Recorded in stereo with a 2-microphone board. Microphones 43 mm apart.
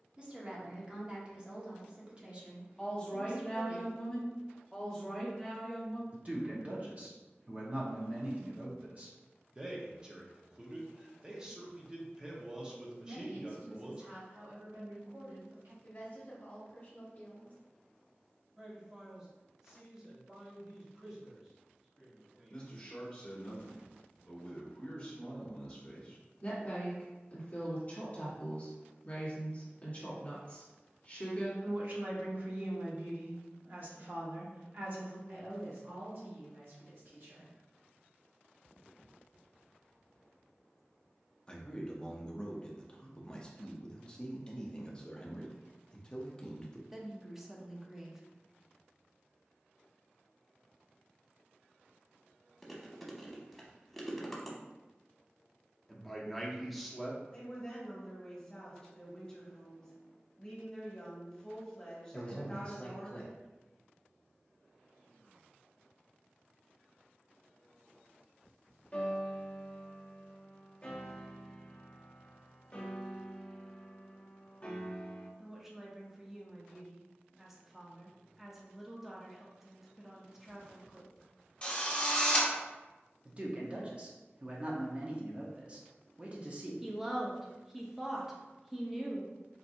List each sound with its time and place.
0.2 s a woman speaking: 25° right (ahead or behind), 1.0 m
2.8 s a woman speaking: 20° left (ahead or behind), 0.9 m
4.7 s a woman speaking: 10° left (ahead or behind), 0.8 m
6.1 s a man speaking: 35° right (ahead or behind), 0.9 m
9.6 s a man speaking: 20° right (ahead or behind), 0.7 m
13.0 s a woman speaking: 65° right (ahead or behind), 2.0 m
15.8 s a woman speaking: 40° left (ahead or behind), 1.2 m
18.6 s a man speaking: 15° right (ahead or behind), 1.3 m
22.5 s a man speaking: 15° left (ahead or behind), 1.3 m
26.4 s a woman speaking: 35° left (ahead or behind), 1.4 m
31.6 s a woman speaking: 50° right (ahead or behind), 1.1 m
35.3 s a woman speaking: 70° right (ahead or behind), 1.9 m
41.5 s a man speaking: 20° left (ahead or behind), 0.5 m
46.9 s a woman speaking: 10° right (ahead or behind), 0.6 m
52.6 s chewing: 5° left (ahead or behind), 0.7 m
55.9 s a man speaking: centre (ahead or behind), 0.7 m
57.3 s a woman speaking: 20° left (ahead or behind), 1.4 m
62.1 s a man speaking: 30° left (ahead or behind), 1.2 m
68.9 s a piano: 25° left (ahead or behind), 0.7 m
75.4 s a woman speaking: 5° right (ahead or behind), 0.7 m
81.6 s a drill: 25° left (ahead or behind), 0.9 m
83.2 s a man speaking: 30° right (ahead or behind), 0.7 m
86.8 s a woman speaking: 10° right (ahead or behind), 0.7 m